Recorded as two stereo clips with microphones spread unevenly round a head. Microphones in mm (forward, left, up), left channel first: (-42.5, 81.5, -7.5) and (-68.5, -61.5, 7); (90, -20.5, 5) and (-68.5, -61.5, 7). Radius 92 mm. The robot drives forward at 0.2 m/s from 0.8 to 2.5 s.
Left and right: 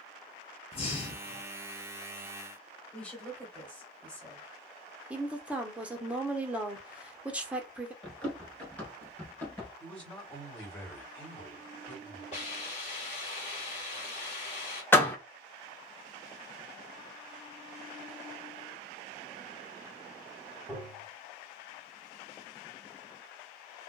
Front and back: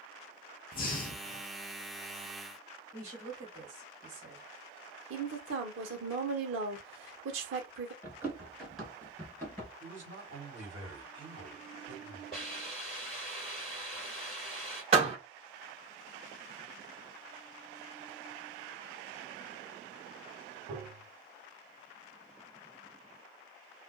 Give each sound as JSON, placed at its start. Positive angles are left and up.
{"t": 0.7, "sound": "breathing", "azimuth_deg": 25, "distance_m": 0.5}
{"t": 2.9, "sound": "a woman speaking", "azimuth_deg": 160, "distance_m": 1.6}
{"t": 5.1, "sound": "a woman speaking", "azimuth_deg": 180, "distance_m": 0.9}
{"t": 8.0, "sound": "running footsteps", "azimuth_deg": 175, "distance_m": 1.6}
{"t": 9.8, "sound": "a man speaking", "azimuth_deg": 160, "distance_m": 1.6}
{"t": 12.3, "sound": "a hiss", "azimuth_deg": 110, "distance_m": 1.5}
{"t": 14.9, "sound": "a door slam", "azimuth_deg": 155, "distance_m": 0.8}
{"t": 20.7, "sound": "tapping", "azimuth_deg": -165, "distance_m": 1.4}